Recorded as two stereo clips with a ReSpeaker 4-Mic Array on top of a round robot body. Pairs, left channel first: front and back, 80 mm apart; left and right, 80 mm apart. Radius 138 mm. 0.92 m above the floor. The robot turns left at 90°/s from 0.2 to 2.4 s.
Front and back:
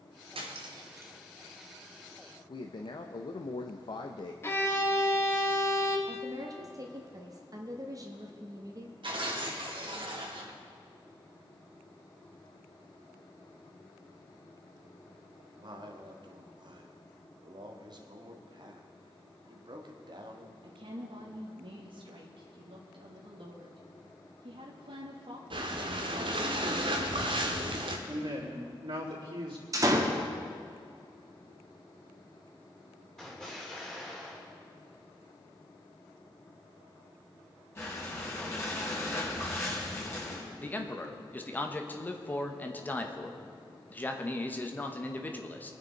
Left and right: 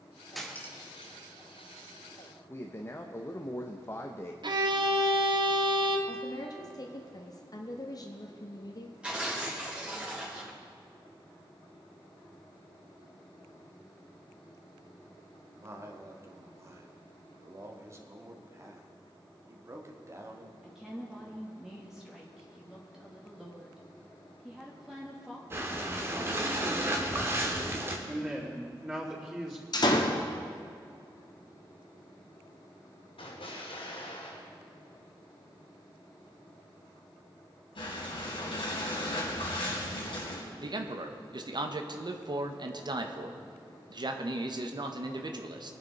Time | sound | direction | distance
0.3 | cutlery clinking | straight behind | 1.5 m
2.5 | a man speaking | 30° left | 0.8 m
4.4 | a violin | 60° right | 1.4 m
6.1 | a woman speaking | 135° left | 1.1 m
9.0 | tearing paper | 165° right | 3 m
15.6 | a man speaking | 145° right | 1.8 m
20.6 | a woman speaking | 175° right | 1.6 m
25.5 | breathing | 155° right | 1.1 m
28.1 | a man speaking | 160° right | 4 m
29.7 | a door slam | 130° left | 1.5 m
33.2 | an explosion | 85° left | 2.5 m
37.8 | breathing | 65° left | 4 m
40.6 | a man speaking | 65° right | 1.3 m